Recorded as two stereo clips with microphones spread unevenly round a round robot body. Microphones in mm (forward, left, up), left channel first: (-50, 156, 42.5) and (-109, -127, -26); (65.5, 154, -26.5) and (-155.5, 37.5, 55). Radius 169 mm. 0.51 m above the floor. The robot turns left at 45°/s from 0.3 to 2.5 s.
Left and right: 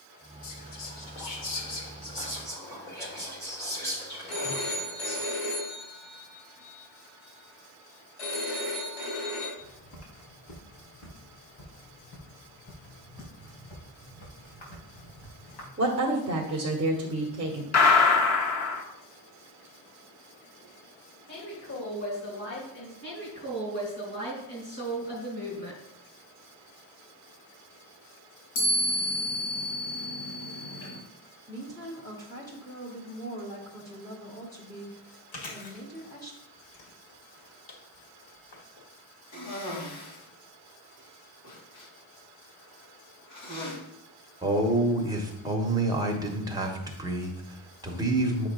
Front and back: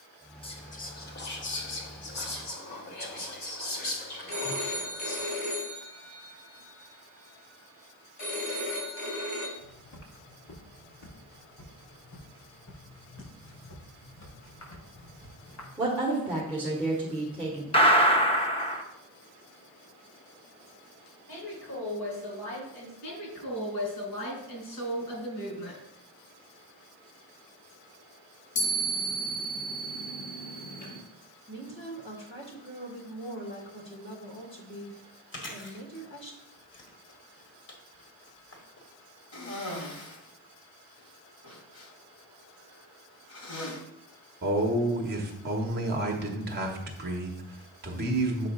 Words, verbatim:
What other factors are there to be taken? Henry Core was the life and Henry Core was the life and soul of the movement. Meantime, I'll try to grow a bit more like what a lover ought to be, and later I should. Oh, if only I didn't have to breathe, to leave.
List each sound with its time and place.
0.4 s whispering: 85° left, 1.9 m; by 5.2 s 10° right, 1.9 m
4.3 s a phone ringing: 55° left, 3.5 m
9.6 s footsteps: 35° left, 3 m; by 15.7 s 45° left, 6.5 m
15.8 s a woman speaking: 50° right, 1.3 m
17.7 s a gunshot: 55° left, 0.9 m
21.3 s a woman speaking: 25° left, 2.5 m
23.0 s a woman speaking: 15° left, 4.5 m
28.6 s a chime: 30° left, 5 m
31.5 s a woman speaking: 10° right, 1.8 m
35.3 s chewing: 55° left, 2.0 m
39.3 s a cough: 30° left, 3 m
44.4 s a man speaking: 105° right, 1.0 m